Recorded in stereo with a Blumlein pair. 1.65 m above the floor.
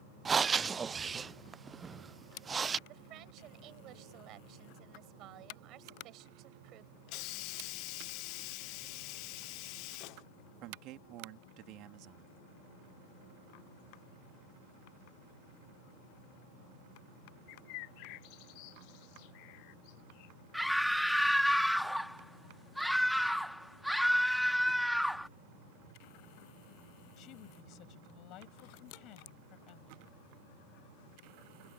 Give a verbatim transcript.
French and English selections in this volume are sufficient to prove. From Cape Horn to the Amazon. She would be such a delightful companion for Ellen.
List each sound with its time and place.
0.2 s breathing: 15° right
2.9 s a woman speaking: 35° right
7.1 s a hiss: 40° left
10.6 s a man speaking: 40° right
17.5 s a bird: 45° left
20.5 s a scream: straight ahead
27.2 s a woman speaking: 40° left